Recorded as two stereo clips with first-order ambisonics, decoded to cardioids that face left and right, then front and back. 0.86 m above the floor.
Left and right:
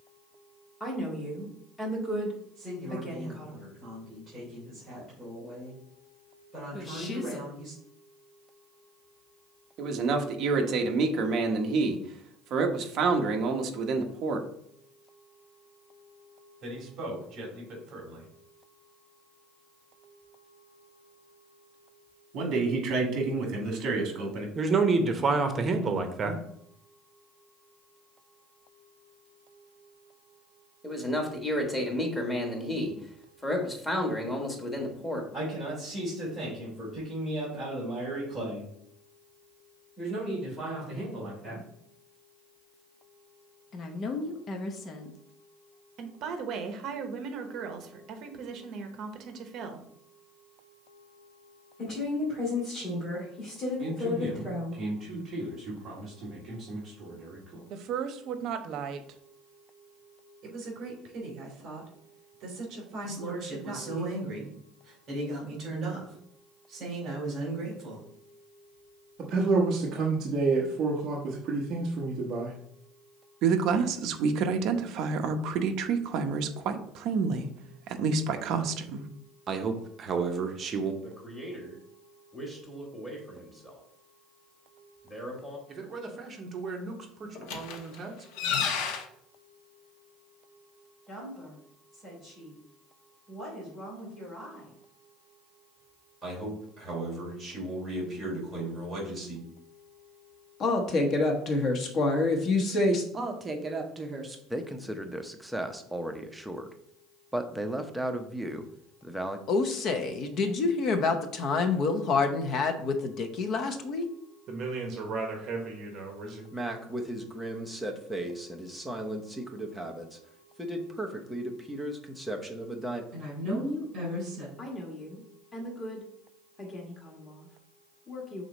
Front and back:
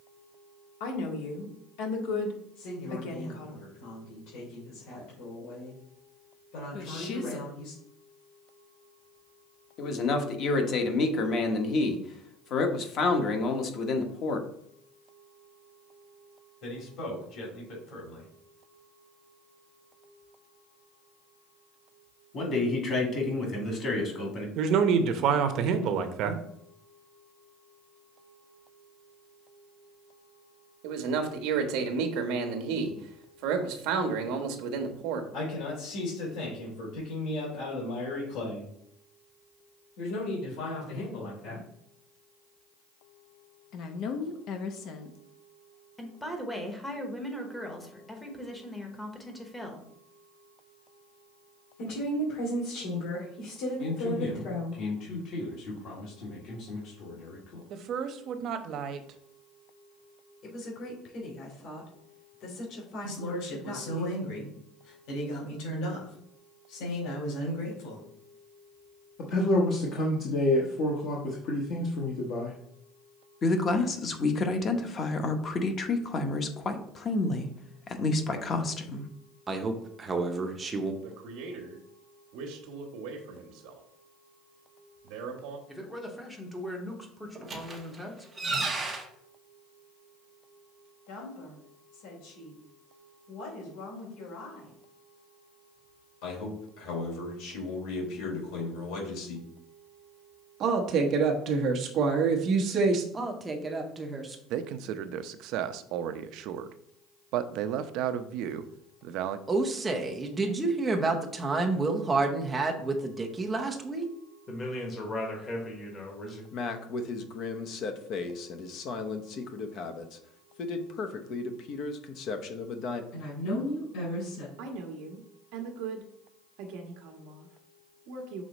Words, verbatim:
I know you, and the good Signor again Man, caught up. ordered Conti, taking his hat to go away. But on but turning around, he's... It was enough to irritate a meeker man than he, for it was foundering almost within the port. Then he spoke, gently but firmly. One day he tried taking with him the stereoscope and it... There's no need to fly off the handle like that. It was enough to irritate a meeker man than he, for it was foundering almost within the port. I cannot cease to thank him for picking me up out of the miry clay. There's no need to fly off the handle like that. And I've known you ever since. And by the way, hire women or girls for every position they are competent to fill. Entering the presence chamber, he stood at the foot of the throne. Came two tailors who promised to make him some extraordinary clothes. The first would not light. It was a great pity, I thought, that such a fine His lordship was so angry that he got me turned off, saying I was ungrateful. A peddler was to come today at four o'clock with pretty things for me to buy. Through the glasses, we could identify our pretty tree climbers quite plainly, at least by costume. I hope, however, she will... The creator wished to look away from himself. Thereupon... If it were the fashion to wear nooks perched upon the tent... Dumper, said she, what is wrong with your eye? I hope, however, she will reappear to claim her legacy. I'll take it up to her, squire, if you say... I'll take it up to her. They considered their success already assured, but they left out of view the valley... Oh, say, did you hear about the time Will Hardin had with the Dickie last week? The millions are rather heavy, you know, Rizzy. Mac, with his grim, set face and his silent, secretive habits, fitted perfectly to Peter's conception of a diamond. And I've known you ever since. I know you, and the good... Again he caught him off. Work you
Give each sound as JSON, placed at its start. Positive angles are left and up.
{"t": 0.8, "sound": "a woman speaking", "azimuth_deg": 10, "distance_m": 1.7}
{"t": 2.5, "sound": "a woman speaking", "azimuth_deg": 0, "distance_m": 3.0}
{"t": 6.7, "sound": "a woman speaking", "azimuth_deg": 20, "distance_m": 0.9}
{"t": 9.8, "sound": "a man speaking", "azimuth_deg": -45, "distance_m": 1.0}
{"t": 16.6, "sound": "a man speaking", "azimuth_deg": -35, "distance_m": 3.0}
{"t": 22.3, "sound": "a man speaking", "azimuth_deg": -50, "distance_m": 2.0}
{"t": 24.6, "sound": "a man speaking", "azimuth_deg": -155, "distance_m": 0.7}
{"t": 30.8, "sound": "a man speaking", "azimuth_deg": 170, "distance_m": 1.1}
{"t": 35.3, "sound": "a man speaking", "azimuth_deg": 0, "distance_m": 3.5}
{"t": 40.0, "sound": "a man speaking", "azimuth_deg": 0, "distance_m": 3.0}
{"t": 43.7, "sound": "a woman speaking", "azimuth_deg": 35, "distance_m": 0.7}
{"t": 46.0, "sound": "a woman speaking", "azimuth_deg": -80, "distance_m": 1.0}
{"t": 51.8, "sound": "a woman speaking", "azimuth_deg": 20, "distance_m": 2.0}
{"t": 53.8, "sound": "a man speaking", "azimuth_deg": -30, "distance_m": 1.7}
{"t": 57.7, "sound": "a woman speaking", "azimuth_deg": -130, "distance_m": 0.7}
{"t": 60.4, "sound": "a woman speaking", "azimuth_deg": -45, "distance_m": 3.0}
{"t": 63.0, "sound": "a man speaking", "azimuth_deg": -20, "distance_m": 4.0}
{"t": 69.2, "sound": "a man speaking", "azimuth_deg": -35, "distance_m": 1.0}
{"t": 73.4, "sound": "a woman speaking", "azimuth_deg": -60, "distance_m": 0.8}
{"t": 79.5, "sound": "a man speaking", "azimuth_deg": -125, "distance_m": 0.7}
{"t": 81.0, "sound": "a man speaking", "azimuth_deg": 170, "distance_m": 1.2}
{"t": 85.7, "sound": "a man speaking", "azimuth_deg": -80, "distance_m": 1.0}
{"t": 87.3, "sound": "a squeak", "azimuth_deg": 105, "distance_m": 0.9}
{"t": 91.1, "sound": "a woman speaking", "azimuth_deg": 10, "distance_m": 3.0}
{"t": 96.2, "sound": "a man speaking", "azimuth_deg": -10, "distance_m": 3.0}
{"t": 100.6, "sound": "a woman speaking", "azimuth_deg": 135, "distance_m": 1.1}
{"t": 103.1, "sound": "a woman speaking", "azimuth_deg": -135, "distance_m": 0.8}
{"t": 104.5, "sound": "a man speaking", "azimuth_deg": 180, "distance_m": 0.5}
{"t": 109.5, "sound": "a woman speaking", "azimuth_deg": 110, "distance_m": 0.8}
{"t": 114.5, "sound": "a man speaking", "azimuth_deg": -55, "distance_m": 1.3}
{"t": 116.5, "sound": "a man speaking", "azimuth_deg": 0, "distance_m": 0.8}
{"t": 123.1, "sound": "a woman speaking", "azimuth_deg": -40, "distance_m": 4.0}
{"t": 124.6, "sound": "a woman speaking", "azimuth_deg": 160, "distance_m": 1.1}